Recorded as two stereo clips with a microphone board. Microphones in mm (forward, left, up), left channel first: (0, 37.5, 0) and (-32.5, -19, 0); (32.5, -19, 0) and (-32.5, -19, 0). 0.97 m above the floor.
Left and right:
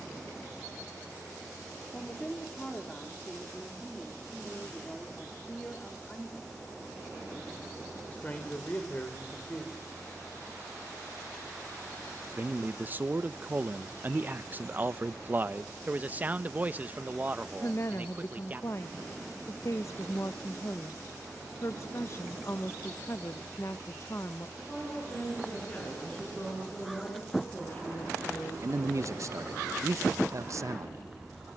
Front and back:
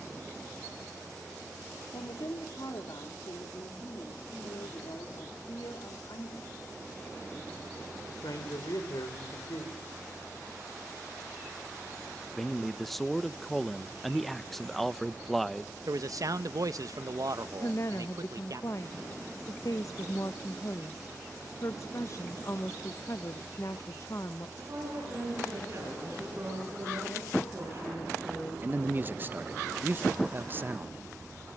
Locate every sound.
1.9 s a woman speaking: 10° right, 2.5 m
8.1 s a man speaking: 5° right, 3.5 m
12.3 s a man speaking: 85° right, 0.9 m
15.9 s a man speaking: straight behind, 0.9 m
17.6 s a woman speaking: 25° left, 0.6 m
24.6 s a woman speaking: 125° left, 9.5 m
28.6 s a man speaking: 130° right, 0.9 m